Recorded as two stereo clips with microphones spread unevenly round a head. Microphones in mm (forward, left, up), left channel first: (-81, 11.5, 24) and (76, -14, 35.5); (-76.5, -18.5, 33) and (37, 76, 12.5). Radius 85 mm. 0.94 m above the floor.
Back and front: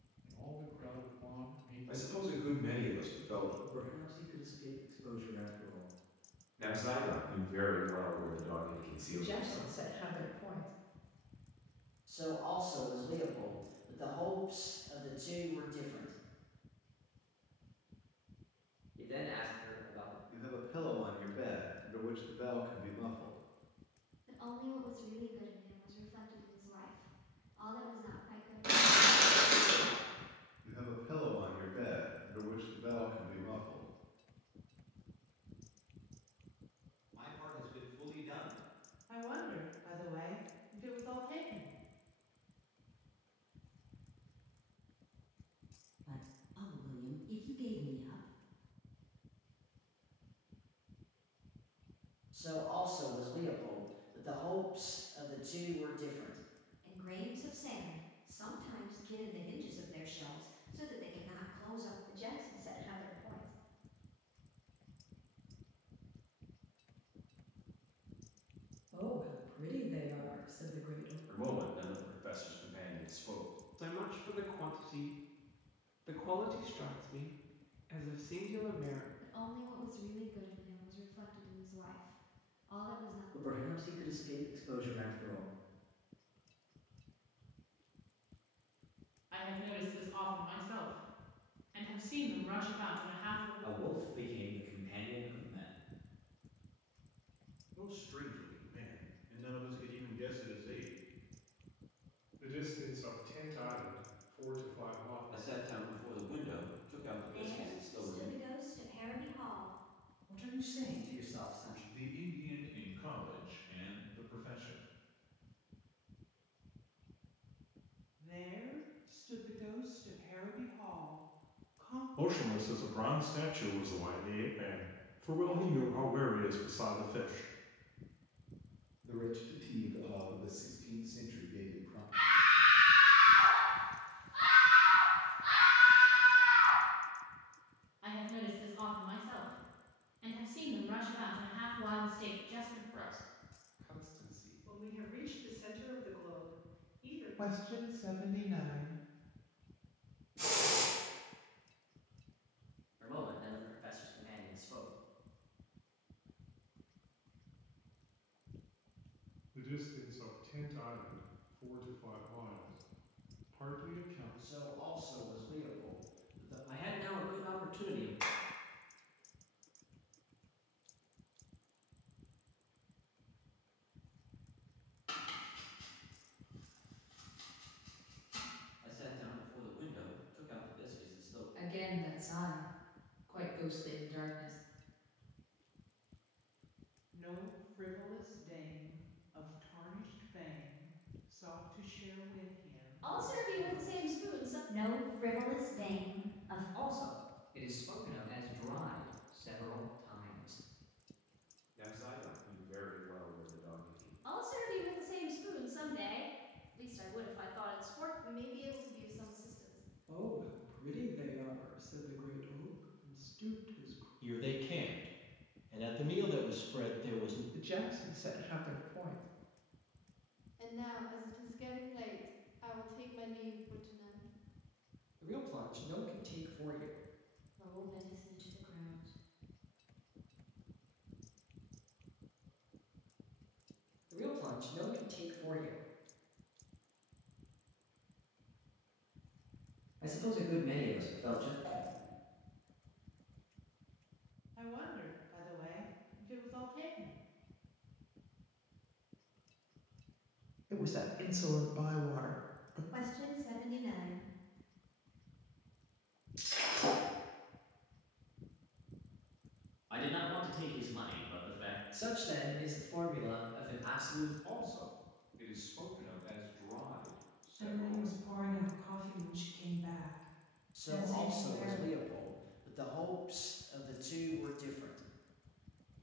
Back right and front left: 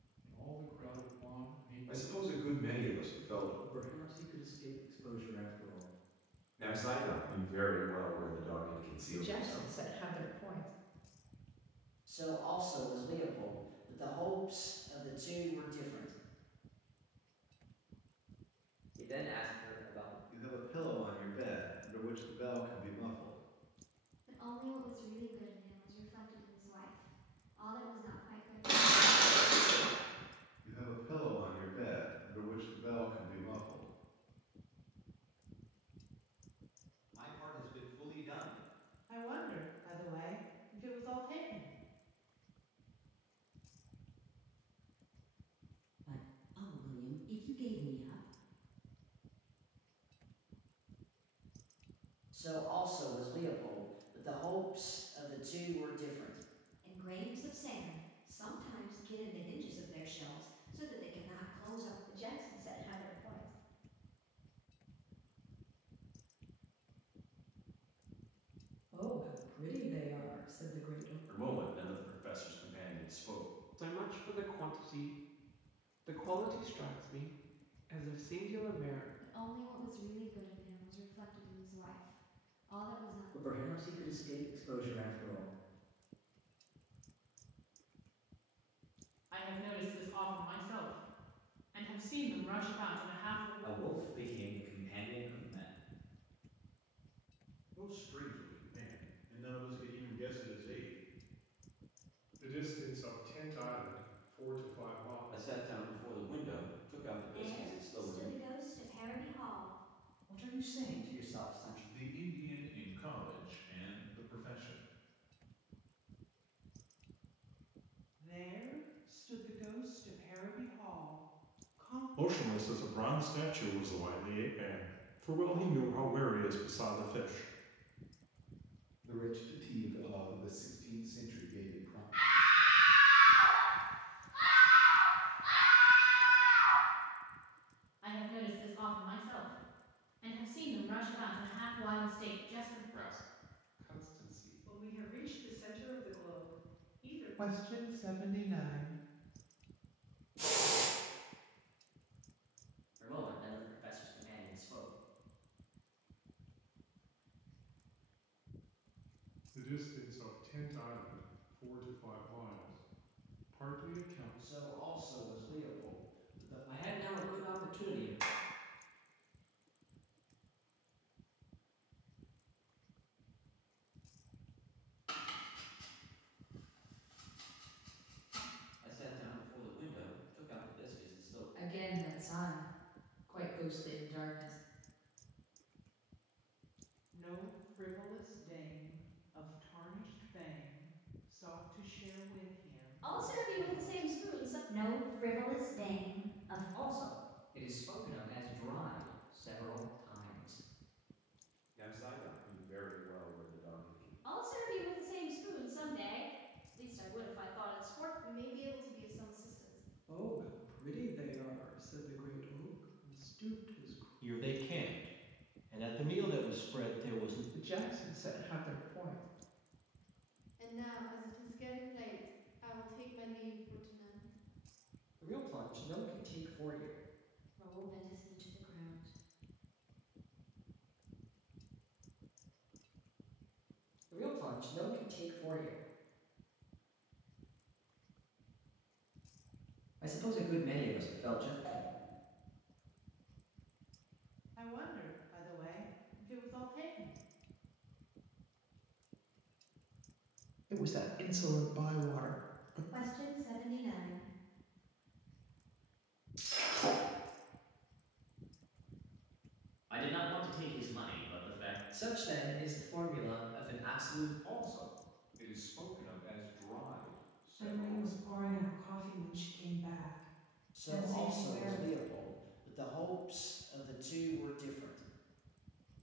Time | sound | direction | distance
0.2 | a man speaking | 10° right | 1.9 m
1.9 | a man speaking | 5° right | 1.6 m
3.6 | a man speaking | 65° right | 1.5 m
6.6 | a man speaking | 45° right | 1.6 m
9.1 | a woman speaking | 120° left | 0.6 m
12.1 | a man speaking | 65° left | 1.3 m
19.0 | a man speaking | 10° right | 1.5 m
20.3 | a man speaking | 150° right | 0.6 m
24.3 | a woman speaking | 35° right | 1.3 m
28.6 | crushing | 10° right | 0.6 m
30.6 | a man speaking | 75° right | 0.8 m
37.1 | a man speaking | 55° right | 1.6 m
39.1 | a woman speaking | 60° left | 0.8 m
46.1 | a woman speaking | 50° left | 0.6 m
52.3 | a man speaking | 45° left | 1.2 m
56.8 | a woman speaking | 25° right | 1.5 m
62.1 | a woman speaking | 10° left | 1.8 m
68.9 | a woman speaking | 15° right | 0.6 m
71.3 | a man speaking | 20° right | 0.8 m
73.8 | a woman speaking | 85° left | 0.7 m
79.2 | a woman speaking | 165° right | 0.9 m
83.3 | a man speaking | 55° right | 1.7 m
89.3 | a woman speaking | 20° right | 1.0 m
93.6 | a man speaking | 65° right | 0.7 m
97.8 | a man speaking | 5° right | 1.6 m
102.4 | a man speaking | 50° right | 1.4 m
105.3 | a man speaking | 55° right | 1.9 m
107.2 | a woman speaking | 30° right | 1.4 m
110.3 | a man speaking | 30° right | 2.0 m
111.9 | a man speaking | 5° left | 1.7 m
118.2 | a woman speaking | 35° left | 0.9 m
122.2 | a man speaking | 70° left | 0.7 m
129.1 | a man speaking | straight ahead | 1.8 m
132.1 | a scream | 65° right | 0.5 m
138.0 | a woman speaking | 60° right | 0.7 m
142.9 | a man speaking | 75° left | 1.2 m
144.7 | a woman speaking | 45° right | 1.4 m
147.4 | a woman speaking | 105° left | 0.7 m
150.4 | a hiss | 5° right | 1.1 m
153.0 | a man speaking | 10° left | 1.2 m
159.5 | a man speaking | 30° left | 0.6 m
164.4 | a man speaking | 5° right | 1.2 m
166.7 | a man speaking | 145° right | 0.6 m
168.2 | tapping | 90° left | 0.9 m
175.1 | chopping | 140° right | 0.6 m
178.8 | a man speaking | 75° left | 1.2 m
181.6 | a woman speaking | 45° right | 1.6 m
187.1 | a woman speaking | 60° right | 1.3 m
193.0 | a woman speaking | 55° right | 1.1 m
194.7 | a woman speaking | 5° right | 1.4 m
196.7 | a man speaking | 20° right | 1.2 m
201.8 | a man speaking | 5° left | 1.9 m
204.2 | a woman speaking | 55° right | 1.5 m
208.2 | a woman speaking | 90° left | 0.8 m
210.1 | a woman speaking | 40° right | 0.8 m
214.2 | a man speaking | 135° left | 0.6 m
217.5 | a woman speaking | 20° right | 0.5 m
220.6 | a woman speaking | 155° right | 0.5 m
225.2 | a man speaking | 30° right | 0.7 m
227.6 | a woman speaking | 45° left | 1.3 m
234.1 | a man speaking | 30° right | 1.0 m
240.0 | a man speaking | 25° left | 1.0 m
241.6 | a pop | 50° right | 1.6 m
244.6 | a woman speaking | 5° right | 0.7 m
250.7 | a woman speaking | 65° left | 0.5 m
252.9 | a woman speaking | 5° right | 1.7 m
256.4 | breaking glass | 15° right | 0.6 m
259.9 | a man speaking | 45° left | 1.0 m
261.9 | a man speaking | 40° left | 1.2 m
264.4 | a man speaking | 30° right | 1.9 m
267.6 | a woman speaking | 20° right | 1.6 m
270.8 | a man speaking | 175° left | 0.5 m